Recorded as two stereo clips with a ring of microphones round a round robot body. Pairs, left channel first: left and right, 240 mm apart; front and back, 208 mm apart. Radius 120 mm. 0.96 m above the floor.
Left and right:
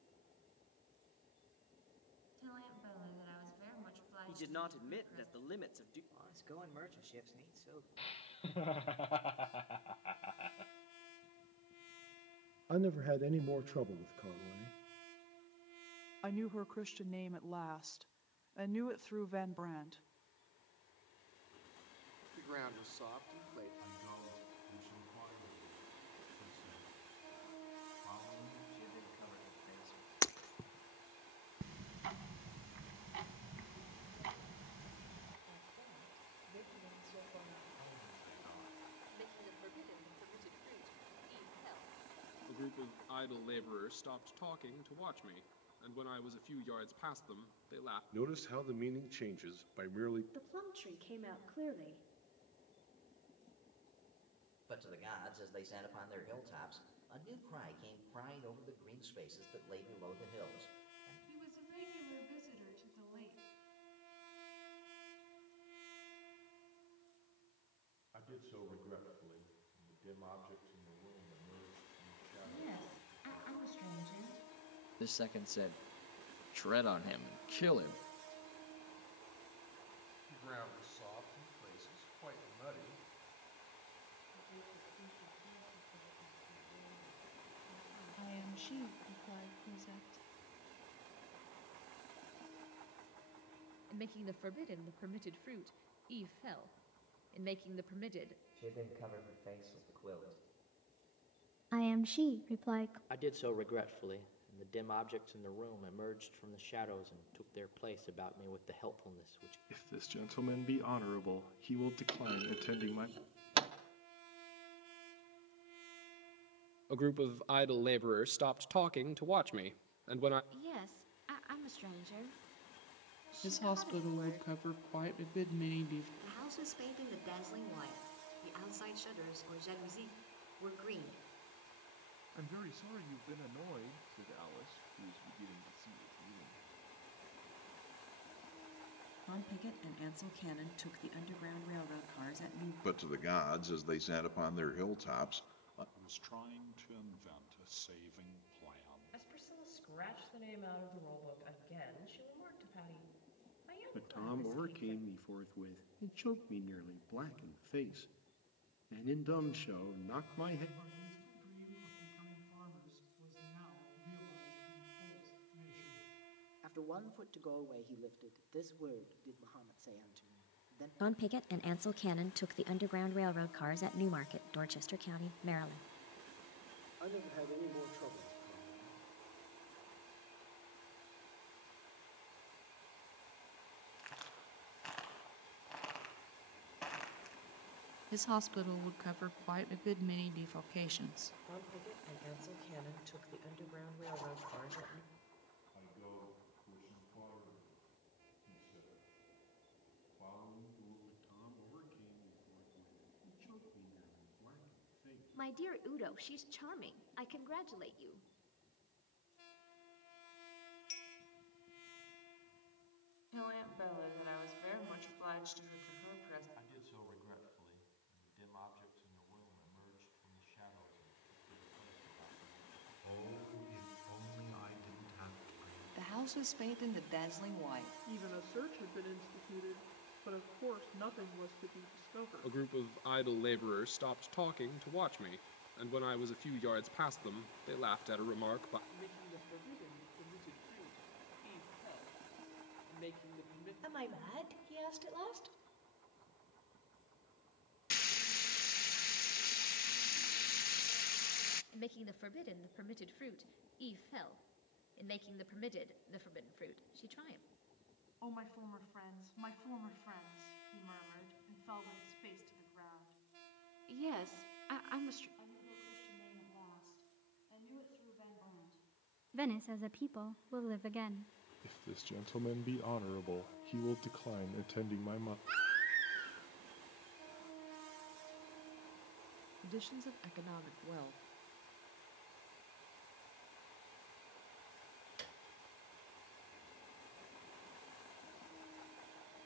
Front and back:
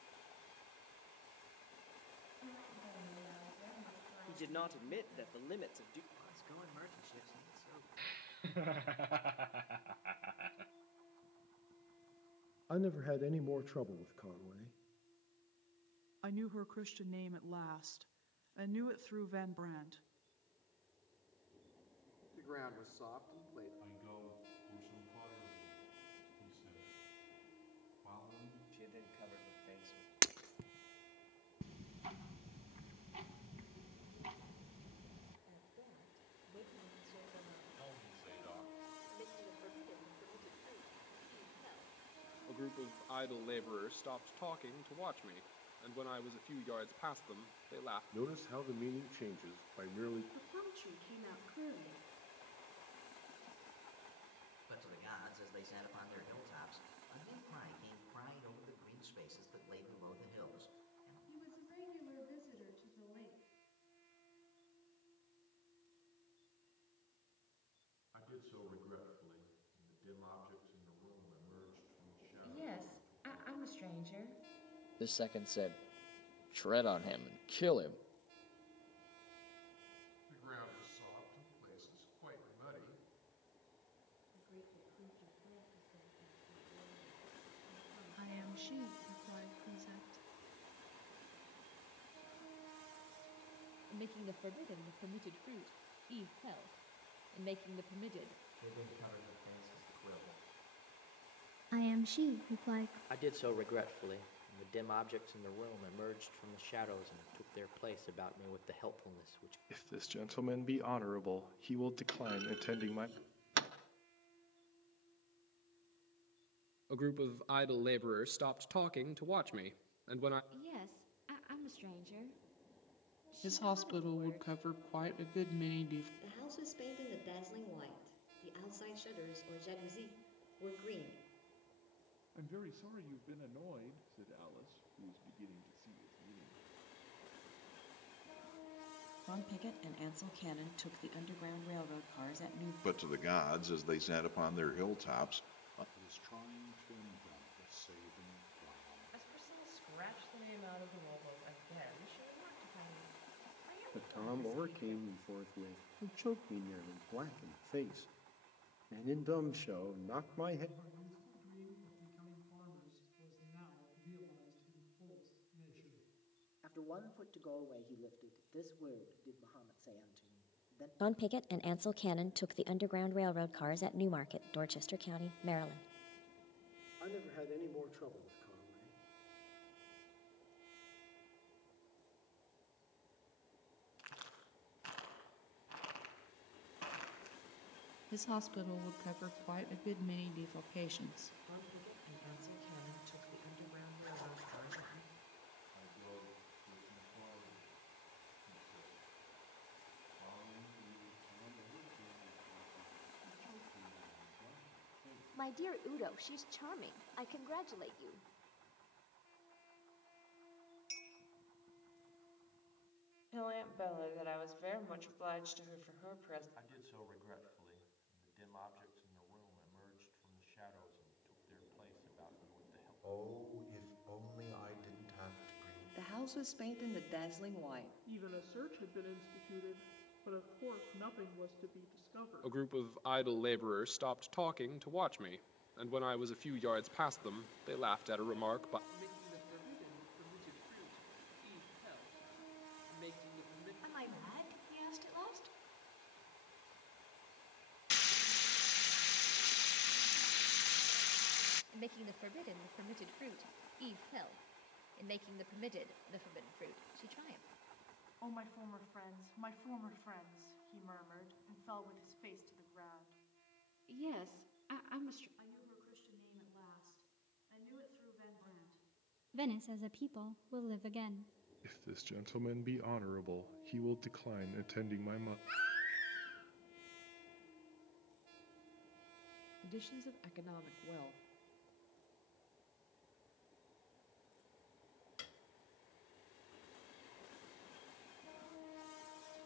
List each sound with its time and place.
2.4 s a woman speaking: 80° right, 7 m
4.3 s a man speaking: 55° left, 1.0 m
6.1 s a man speaking: 155° right, 2.5 m
8.0 s laughter: 150° left, 0.6 m
12.7 s a man speaking: 95° right, 0.7 m
16.2 s a woman speaking: straight behind, 0.6 m
22.4 s a man speaking: 80° right, 1.8 m
23.8 s a man speaking: 95° right, 5.5 m
28.7 s a man speaking: 130° left, 5 m
30.2 s breaking glass: 165° left, 0.6 m
31.6 s ticking: 120° right, 1.3 m
35.5 s a woman speaking: 125° right, 4.5 m
37.8 s a man speaking: 95° left, 4.5 m
39.1 s a woman speaking: 85° right, 3 m
42.5 s a man speaking: 80° left, 0.9 m
48.1 s a man speaking: 105° right, 1.0 m
50.3 s a woman speaking: 150° right, 3 m
54.7 s a man speaking: 160° right, 4 m
61.3 s a woman speaking: 80° right, 8.5 m
68.1 s a man speaking: 150° right, 5.5 m
72.4 s a woman speaking: 85° left, 5 m
75.0 s a man speaking: 70° left, 0.7 m
80.3 s a man speaking: straight behind, 7.5 m
84.3 s a woman speaking: 145° left, 10 m
88.2 s a woman speaking: 150° left, 2.0 m
93.9 s a woman speaking: 125° right, 1.0 m
98.6 s a man speaking: 160° right, 4 m
101.7 s a woman speaking: 175° right, 0.5 m
103.1 s a man speaking: 35° left, 1.0 m
109.7 s a man speaking: 90° left, 1.1 m
112.1 s a clunk: 155° right, 0.6 m
116.9 s a man speaking: 145° right, 0.5 m
120.5 s a woman speaking: 125° right, 1.2 m
123.4 s a woman speaking: 45° left, 1.0 m
126.2 s a woman speaking: 70° right, 3.5 m
132.3 s a man speaking: 120° right, 1.1 m
139.3 s a woman speaking: 60° left, 1.7 m
142.8 s a man speaking: 45° left, 0.9 m
145.9 s a man speaking: 95° right, 1.8 m
149.1 s a woman speaking: 140° left, 5.5 m
153.9 s a man speaking: 105° left, 1.5 m
160.8 s a woman speaking: 90° right, 9 m
166.6 s a man speaking: 85° right, 1.8 m
171.0 s a woman speaking: 65° left, 0.5 m
177.0 s a man speaking: 90° right, 3 m
184.0 s a crack: straight behind, 6 m
188.1 s a woman speaking: 60° right, 0.8 m
191.5 s a woman speaking: straight behind, 3.5 m
194.0 s a zipper: 160° left, 7.5 m
195.7 s a man speaking: 150° left, 7.5 m
201.1 s a man speaking: 120° left, 7 m
205.3 s a woman speaking: 70° left, 1.3 m
210.9 s a clink: 135° left, 3.5 m
213.3 s a woman speaking: 80° left, 2.5 m
216.6 s a man speaking: 95° left, 7 m
223.0 s a man speaking: 105° left, 5 m
225.9 s a woman speaking: 90° right, 1.9 m
228.1 s a woman speaking: 130° right, 1.7 m
232.4 s a man speaking: 95° left, 0.6 m
238.9 s a woman speaking: 150° left, 2.5 m
243.8 s a woman speaking: 155° right, 3.5 m
247.9 s frying: 35° left, 0.5 m
251.7 s a woman speaking: 130° left, 1.3 m
258.2 s a woman speaking: 80° left, 2.5 m
263.9 s a woman speaking: 120° right, 1.6 m
265.4 s a woman speaking: 160° left, 8.5 m
269.3 s a woman speaking: 165° right, 0.5 m
271.6 s a man speaking: 155° left, 0.7 m
275.5 s a baby crying: 125° right, 5.5 m
279.6 s a woman speaking: 50° right, 0.9 m
285.2 s a piano: 40° right, 1.2 m